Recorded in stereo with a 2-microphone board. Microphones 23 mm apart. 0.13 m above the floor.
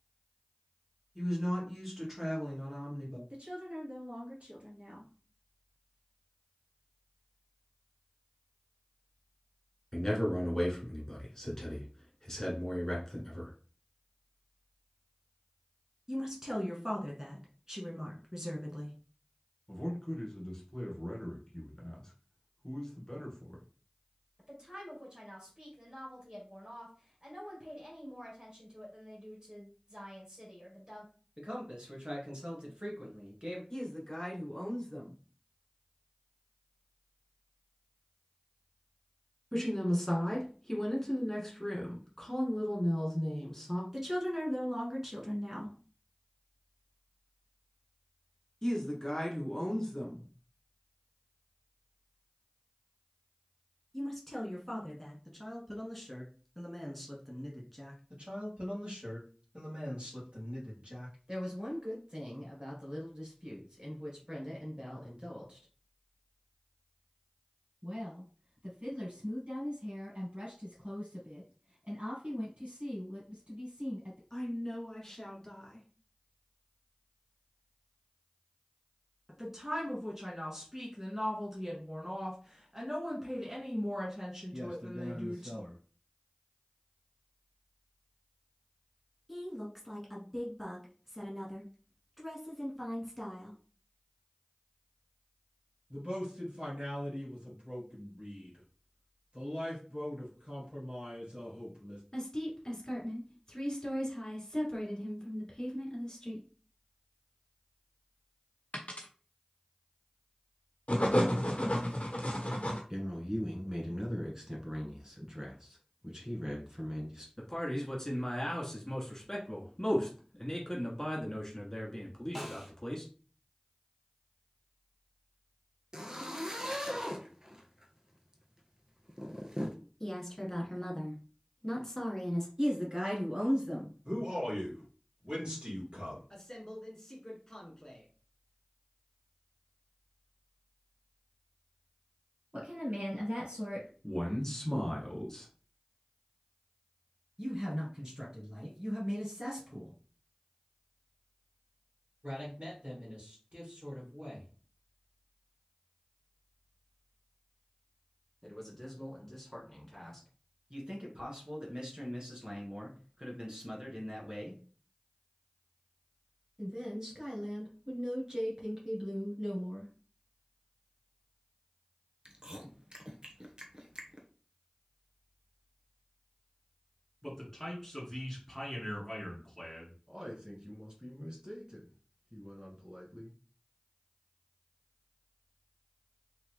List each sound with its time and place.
1.1 s a woman speaking: 10° right (ahead or behind), 1.8 m
3.3 s a woman speaking: 55° right (ahead or behind), 2 m
9.9 s a man speaking: 20° left (ahead or behind), 1.7 m
16.1 s a woman speaking: 20° right (ahead or behind), 1.1 m
19.7 s a man speaking: 25° left (ahead or behind), 1.5 m
24.4 s a woman speaking: 35° right (ahead or behind), 2.0 m
31.4 s a man speaking: 40° right (ahead or behind), 1.6 m
33.7 s a woman speaking: 25° left (ahead or behind), 1.5 m
39.5 s a woman speaking: 15° left (ahead or behind), 1.4 m
43.9 s a woman speaking: 15° right (ahead or behind), 1.1 m
48.6 s a woman speaking: 25° left (ahead or behind), 1.3 m
53.9 s a woman speaking: 10° left (ahead or behind), 1.3 m
55.2 s a man speaking: 5° left (ahead or behind), 1.1 m
58.1 s a man speaking: 55° right (ahead or behind), 2.5 m
61.3 s a woman speaking: 35° right (ahead or behind), 2.0 m
67.8 s a woman speaking: 55° right (ahead or behind), 3 m
74.3 s a woman speaking: 20° left (ahead or behind), 1.5 m
79.3 s a woman speaking: 15° right (ahead or behind), 1.2 m
84.5 s a man speaking: 50° right (ahead or behind), 3 m
89.3 s a woman speaking: centre (ahead or behind), 1.2 m
95.9 s a man speaking: 50° right (ahead or behind), 3 m
102.1 s a woman speaking: 20° left (ahead or behind), 1.4 m
108.7 s a dropped coin: 70° left (ahead or behind), 0.7 m
110.9 s writing: 70° left (ahead or behind), 0.9 m
112.9 s a man speaking: 25° right (ahead or behind), 1.1 m
117.4 s a man speaking: 20° left (ahead or behind), 1.2 m
122.3 s a snare drum: 5° right (ahead or behind), 0.8 m
125.9 s a zipper: 25° right (ahead or behind), 0.8 m
130.0 s a woman speaking: 20° left (ahead or behind), 1.1 m
132.6 s a woman speaking: 35° right (ahead or behind), 1.9 m
134.1 s a man speaking: 45° right (ahead or behind), 2.5 m
136.3 s a man speaking: 25° left (ahead or behind), 1.3 m
142.5 s a woman speaking: 50° right (ahead or behind), 3 m
144.0 s a man speaking: 20° left (ahead or behind), 1.2 m
147.4 s a man speaking: 25° right (ahead or behind), 2 m
152.2 s a man speaking: 55° right (ahead or behind), 2.5 m
158.4 s a man speaking: 15° left (ahead or behind), 1.5 m
160.7 s a man speaking: 35° right (ahead or behind), 1.4 m
166.6 s a woman speaking: 30° right (ahead or behind), 1.9 m
172.2 s chewing: 35° right (ahead or behind), 0.7 m
177.2 s a man speaking: 10° left (ahead or behind), 1.6 m
180.1 s a man speaking: 30° right (ahead or behind), 1.4 m